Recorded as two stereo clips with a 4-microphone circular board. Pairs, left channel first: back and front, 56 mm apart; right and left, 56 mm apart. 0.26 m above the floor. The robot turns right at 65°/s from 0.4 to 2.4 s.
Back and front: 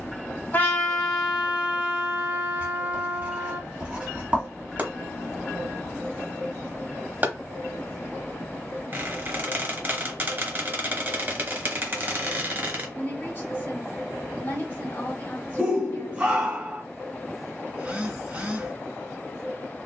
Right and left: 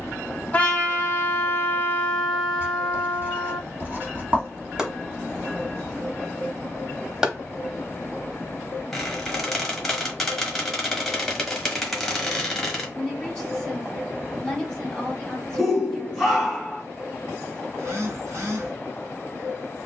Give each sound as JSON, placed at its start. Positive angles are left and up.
{"t": 0.5, "sound": "a trumpet", "azimuth_deg": -135, "distance_m": 0.8}
{"t": 2.6, "sound": "writing", "azimuth_deg": 60, "distance_m": 2.0}
{"t": 4.8, "sound": "chopping", "azimuth_deg": 20, "distance_m": 0.8}
{"t": 8.9, "sound": "a squeak", "azimuth_deg": -5, "distance_m": 1.1}
{"t": 12.9, "sound": "a woman speaking", "azimuth_deg": -165, "distance_m": 1.6}
{"t": 15.6, "sound": "a shout", "azimuth_deg": 25, "distance_m": 0.9}
{"t": 17.7, "sound": "a phone buzzing", "azimuth_deg": 65, "distance_m": 1.2}